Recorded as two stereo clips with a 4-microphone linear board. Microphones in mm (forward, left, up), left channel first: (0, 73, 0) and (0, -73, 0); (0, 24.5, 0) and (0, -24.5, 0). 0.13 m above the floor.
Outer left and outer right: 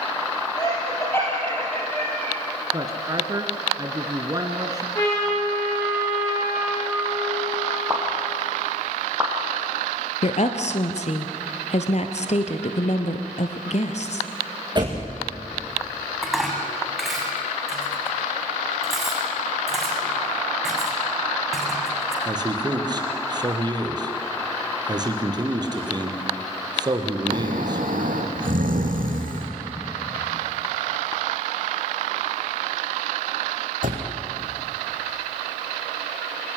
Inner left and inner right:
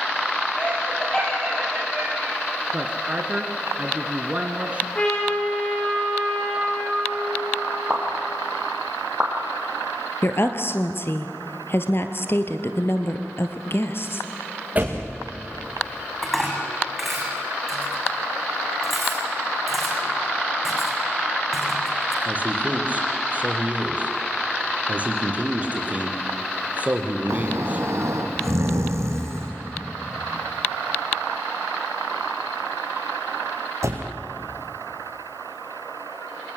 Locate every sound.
0.6 s laughter: 30° left (ahead or behind), 4 m; by 2.4 s 5° right (ahead or behind), 4.5 m
2.7 s a woman speaking: 25° right (ahead or behind), 1.9 m
5.0 s a trumpet: 25° left (ahead or behind), 7.5 m
7.9 s a pop: 10° right (ahead or behind), 8 m
10.2 s a woman speaking: 55° left (ahead or behind), 2 m
14.8 s a door slam: 30° right (ahead or behind), 8 m
16.2 s dishes clattering: centre (ahead or behind), 6.5 m
22.2 s a man speaking: 30° right (ahead or behind), 4.5 m
27.3 s snoring: 75° right (ahead or behind), 4.5 m
33.8 s a door slam: 75° right (ahead or behind), 4.5 m